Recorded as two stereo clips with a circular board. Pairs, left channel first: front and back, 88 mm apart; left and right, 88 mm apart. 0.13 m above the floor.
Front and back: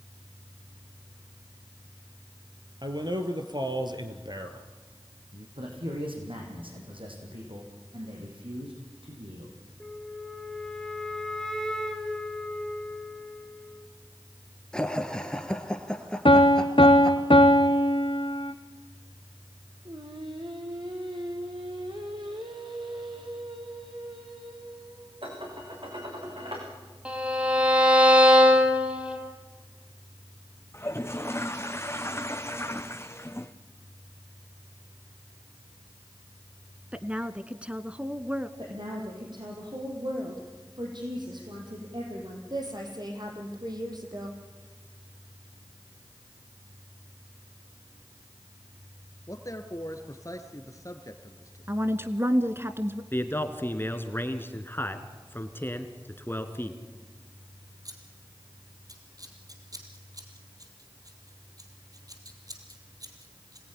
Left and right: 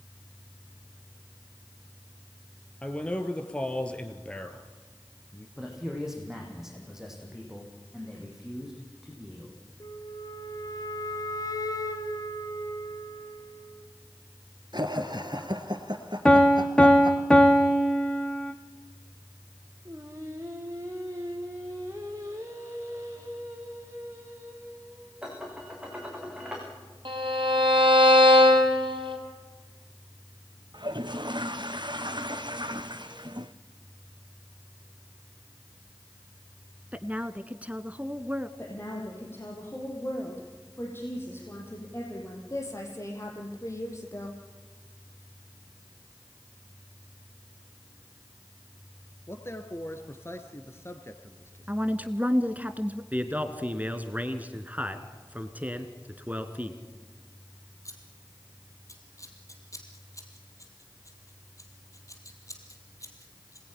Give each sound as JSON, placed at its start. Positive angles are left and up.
{"t": 2.8, "sound": "a man speaking", "azimuth_deg": 165, "distance_m": 2.5}
{"t": 5.6, "sound": "a man speaking", "azimuth_deg": -175, "distance_m": 6.0}
{"t": 9.8, "sound": "a flute", "azimuth_deg": 85, "distance_m": 1.9}
{"t": 14.7, "sound": "laughter", "azimuth_deg": -80, "distance_m": 1.9}
{"t": 16.2, "sound": "a piano", "azimuth_deg": 5, "distance_m": 2.0}
{"t": 19.9, "sound": "singing", "azimuth_deg": -150, "distance_m": 3.0}
{"t": 25.2, "sound": "dishes clattering", "azimuth_deg": -170, "distance_m": 8.0}
{"t": 27.1, "sound": "a violin", "azimuth_deg": -100, "distance_m": 4.0}
{"t": 30.7, "sound": "a toilet flushing", "azimuth_deg": -60, "distance_m": 1.3}
{"t": 36.9, "sound": "a woman speaking", "azimuth_deg": -130, "distance_m": 1.0}
{"t": 38.6, "sound": "a woman speaking", "azimuth_deg": 150, "distance_m": 5.0}
{"t": 42.5, "sound": "a woman speaking", "azimuth_deg": 145, "distance_m": 5.5}
{"t": 49.3, "sound": "a man speaking", "azimuth_deg": 35, "distance_m": 2.0}
{"t": 51.7, "sound": "a woman speaking", "azimuth_deg": -150, "distance_m": 1.3}
{"t": 53.1, "sound": "a man speaking", "azimuth_deg": -35, "distance_m": 1.9}
{"t": 57.9, "sound": "scissors", "azimuth_deg": 140, "distance_m": 3.5}